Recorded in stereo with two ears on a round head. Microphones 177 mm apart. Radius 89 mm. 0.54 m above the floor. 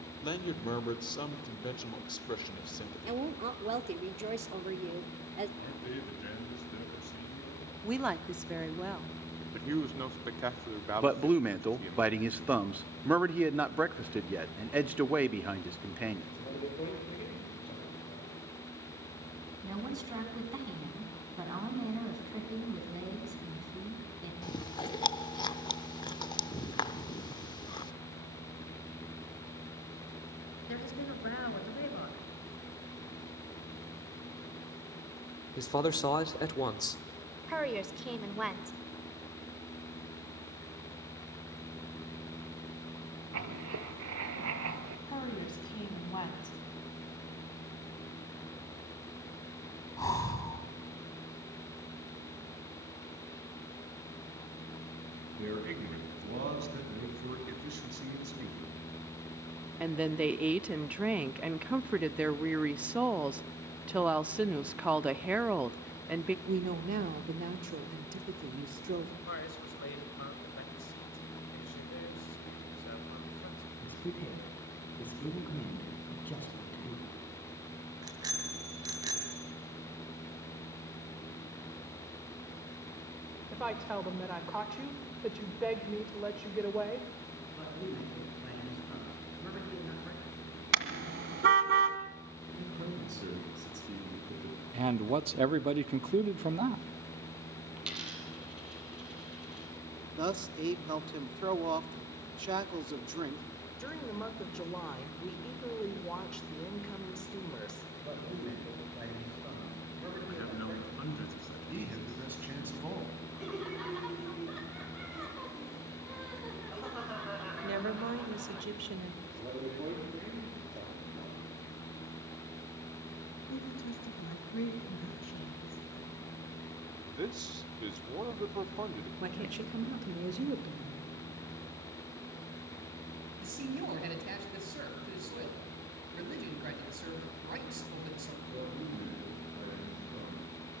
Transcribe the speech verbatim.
Lanyard murmured some conventional expression of sympathy. And won't Aunt Wealthy rejoice over you? As Aren't they the Jandas that are senior? We like this very well. But here was no spectacular battle. But Blue Mantle, biting his thumbs, murmured he had not breakfasted yet and edged away behind his companion. No one struck with the hand, but all manner of tripping with legs and feet and there has been a row at the Raylock. His father saw it at once. Couriers came and went. Couriers came and went. They are ignorant of laws that make for efficiency and speed. And then they ate and drank and comforted their weary souls, till Alcinous called a herald, and be- we know now the natural antipathy you strove. Price was laid upon the back seat, and Chabert's spears out on the front. Let's prepare. This able commander just what to do. If I tell them that I caught you, that you begged me to let you get away? But Blue Mantle, biting his thumbs, murmured he had not breakfasted. Your pardon, sir, said Stephen quickly. And what's everybody concluded from that? Thus Abe helped him throw off the shackles of drink. During the month of July, we eagerly watched the incoming steamers. But Blue Mantle, biting his thumbs, murmured he had known hundreds of such. He had the best chance of all. Never mind this Egyptian. Another report from you? We will testify great compassion. This is one of the profundity. Why can't she come out to me as you have done? The Signor had attached the serf to his soil. Religion granted the serf rights over the soil.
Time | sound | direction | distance
0.2 | a man speaking | 25° left (ahead or behind) | 1.7 m
3.1 | a woman speaking | 30° right (ahead or behind) | 1.1 m
5.6 | a man speaking | 55° left (ahead or behind) | 3 m
7.8 | a woman speaking | 5° right (ahead or behind) | 0.9 m
9.5 | a man speaking | 15° right (ahead or behind) | 0.9 m
11.0 | a man speaking | 10° right (ahead or behind) | 0.8 m
16.3 | a man speaking | 30° left (ahead or behind) | 9 m
19.6 | a woman speaking | 20° right (ahead or behind) | 5 m
24.4 | chewing | 25° left (ahead or behind) | 0.7 m
30.7 | a woman speaking | 65° left (ahead or behind) | 3.5 m
35.6 | a man speaking | 20° left (ahead or behind) | 1.4 m
37.5 | a woman speaking | 5° right (ahead or behind) | 1.7 m
43.3 | writing | 85° right | 2.5 m
45.1 | a woman speaking | 25° left (ahead or behind) | 5 m
50.0 | breathing | 15° left (ahead or behind) | 4 m
55.4 | a man speaking | 55° right (ahead or behind) | 4.5 m
59.8 | a woman speaking | 5° right (ahead or behind) | 0.6 m
66.5 | a woman speaking | 45° right (ahead or behind) | 1.1 m
69.2 | a man speaking | 65° left (ahead or behind) | 3.5 m
73.8 | a man speaking | 10° left (ahead or behind) | 5.5 m
78.0 | a bicycle bell | 20° right (ahead or behind) | 3 m
83.5 | a woman speaking | 5° right (ahead or behind) | 1.7 m
87.5 | a man speaking | centre (ahead or behind) | 6.5 m
90.7 | a car horn | 55° right (ahead or behind) | 2 m
92.6 | a man speaking | 40° right (ahead or behind) | 6.5 m
94.7 | a man speaking | 30° right (ahead or behind) | 0.7 m
97.8 | a dropped coin | 5° right (ahead or behind) | 6 m
100.2 | a man speaking | 25° right (ahead or behind) | 1.1 m
103.8 | a woman speaking | 5° left (ahead or behind) | 2 m
108.0 | a man speaking | 15° right (ahead or behind) | 8.5 m
110.3 | a man speaking | 70° left (ahead or behind) | 7.5 m
111.7 | a man speaking | 10° right (ahead or behind) | 4.5 m
113.4 | laughter | 5° right (ahead or behind) | 2.5 m
117.6 | a woman speaking | 60° right (ahead or behind) | 2.0 m
119.2 | a man speaking | 25° right (ahead or behind) | 9.5 m
123.5 | a woman speaking | 70° left (ahead or behind) | 8.5 m
127.0 | a man speaking | 20° right (ahead or behind) | 1.4 m
129.2 | a woman speaking | 40° right (ahead or behind) | 1.5 m
133.4 | a man speaking | 45° right (ahead or behind) | 4 m
138.4 | a man speaking | 25° right (ahead or behind) | 9 m